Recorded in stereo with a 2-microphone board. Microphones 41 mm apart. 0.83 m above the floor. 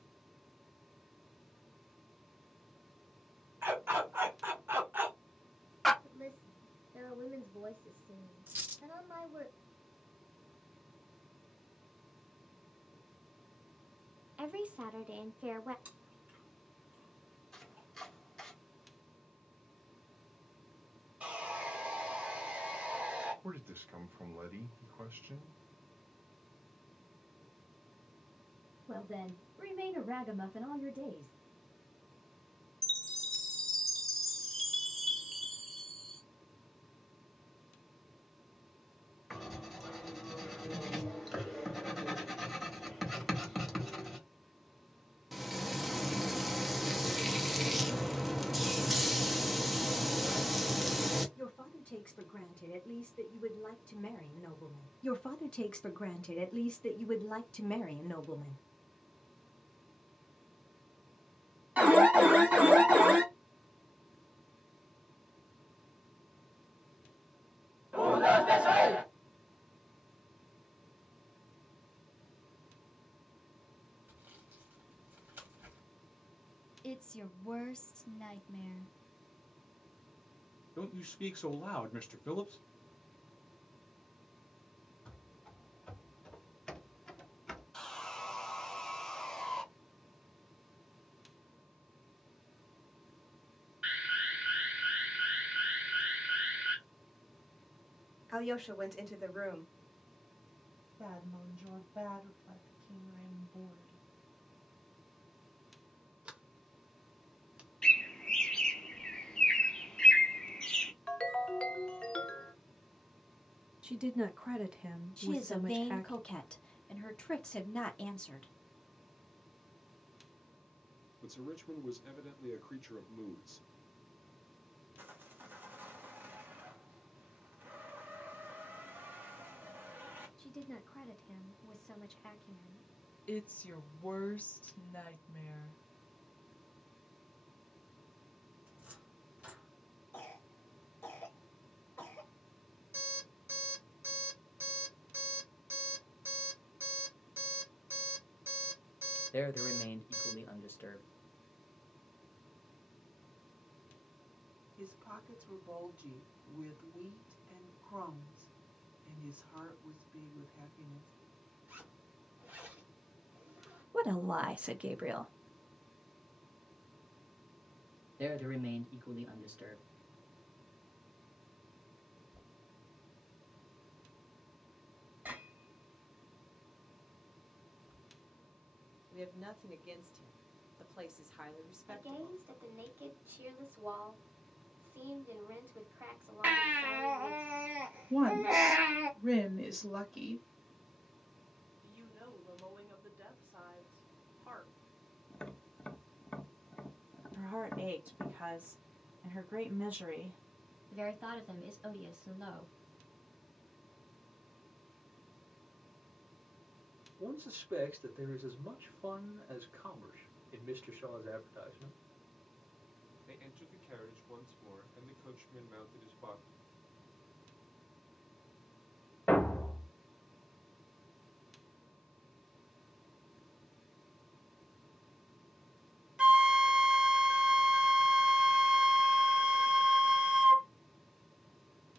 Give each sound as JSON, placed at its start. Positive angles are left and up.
{"t": 3.6, "sound": "a dog barking", "side_deg": -80, "distance_m": 1.4}
{"t": 6.0, "sound": "a woman speaking", "side_deg": -55, "distance_m": 0.8}
{"t": 8.5, "sound": "a dropped coin", "side_deg": -55, "distance_m": 0.8}
{"t": 14.4, "sound": "a woman speaking", "side_deg": -30, "distance_m": 0.8}
{"t": 15.8, "sound": "chewing", "side_deg": -55, "distance_m": 1.8}
{"t": 17.5, "sound": "chopping", "side_deg": 10, "distance_m": 1.1}
{"t": 21.2, "sound": "sawing", "side_deg": -35, "distance_m": 0.9}
{"t": 23.4, "sound": "a man speaking", "side_deg": -65, "distance_m": 0.9}
{"t": 28.9, "sound": "a woman speaking", "side_deg": -40, "distance_m": 1.0}
{"t": 32.8, "sound": "a chime", "side_deg": 10, "distance_m": 0.9}
{"t": 39.3, "sound": "writing", "side_deg": -5, "distance_m": 1.4}
{"t": 45.3, "sound": "frying", "side_deg": -5, "distance_m": 0.5}
{"t": 51.4, "sound": "a woman speaking", "side_deg": 30, "distance_m": 0.9}
{"t": 55.0, "sound": "a woman speaking", "side_deg": 20, "distance_m": 0.5}
{"t": 61.8, "sound": "an alarm", "side_deg": -40, "distance_m": 1.7}
{"t": 67.9, "sound": "a shout", "side_deg": -35, "distance_m": 0.8}
{"t": 74.1, "sound": "sawing", "side_deg": -65, "distance_m": 1.7}
{"t": 76.8, "sound": "a woman speaking", "side_deg": 15, "distance_m": 0.6}
{"t": 80.8, "sound": "a man speaking", "side_deg": 25, "distance_m": 0.7}
{"t": 85.0, "sound": "running footsteps", "side_deg": 25, "distance_m": 1.4}
{"t": 87.7, "sound": "sawing", "side_deg": 15, "distance_m": 0.7}
{"t": 93.8, "sound": "an alarm", "side_deg": -30, "distance_m": 2.0}
{"t": 98.3, "sound": "a woman speaking", "side_deg": -5, "distance_m": 1.1}
{"t": 101.0, "sound": "a woman speaking", "side_deg": -30, "distance_m": 1.5}
{"t": 106.2, "sound": "a sliding door", "side_deg": -25, "distance_m": 0.7}
{"t": 107.8, "sound": "a bird", "side_deg": 15, "distance_m": 0.8}
{"t": 111.1, "sound": "a ringtone", "side_deg": 25, "distance_m": 0.6}
{"t": 113.8, "sound": "a woman speaking", "side_deg": -25, "distance_m": 0.6}
{"t": 115.2, "sound": "a woman speaking", "side_deg": 20, "distance_m": 0.6}
{"t": 121.2, "sound": "a man speaking", "side_deg": -5, "distance_m": 0.9}
{"t": 125.0, "sound": "sawing", "side_deg": -55, "distance_m": 0.7}
{"t": 130.4, "sound": "a woman speaking", "side_deg": 10, "distance_m": 0.7}
{"t": 133.3, "sound": "a woman speaking", "side_deg": 40, "distance_m": 0.7}
{"t": 138.7, "sound": "a cupboard door", "side_deg": -40, "distance_m": 1.6}
{"t": 140.1, "sound": "a cough", "side_deg": 60, "distance_m": 0.7}
{"t": 142.9, "sound": "an alarm clock", "side_deg": -80, "distance_m": 1.5}
{"t": 149.3, "sound": "a man speaking", "side_deg": 60, "distance_m": 0.6}
{"t": 154.8, "sound": "a woman speaking", "side_deg": -40, "distance_m": 2.0}
{"t": 161.7, "sound": "a zipper", "side_deg": -50, "distance_m": 1.6}
{"t": 163.9, "sound": "a woman speaking", "side_deg": -30, "distance_m": 0.5}
{"t": 168.2, "sound": "a man speaking", "side_deg": -45, "distance_m": 1.4}
{"t": 172.3, "sound": "knocking", "side_deg": -45, "distance_m": 1.8}
{"t": 179.1, "sound": "a woman speaking", "side_deg": -20, "distance_m": 0.8}
{"t": 181.9, "sound": "a woman speaking", "side_deg": -65, "distance_m": 1.7}
{"t": 186.4, "sound": "a baby crying", "side_deg": -50, "distance_m": 0.8}
{"t": 188.1, "sound": "a woman speaking", "side_deg": -10, "distance_m": 1.0}
{"t": 191.8, "sound": "a woman speaking", "side_deg": -55, "distance_m": 1.5}
{"t": 195.3, "sound": "tapping", "side_deg": 25, "distance_m": 0.5}
{"t": 197.3, "sound": "a woman speaking", "side_deg": -45, "distance_m": 0.8}
{"t": 200.9, "sound": "a woman speaking", "side_deg": -25, "distance_m": 1.3}
{"t": 207.2, "sound": "a man speaking", "side_deg": -65, "distance_m": 1.3}
{"t": 213.3, "sound": "a man speaking", "side_deg": -25, "distance_m": 1.1}
{"t": 219.3, "sound": "a thud", "side_deg": 45, "distance_m": 1.0}
{"t": 226.2, "sound": "a flute", "side_deg": -25, "distance_m": 0.6}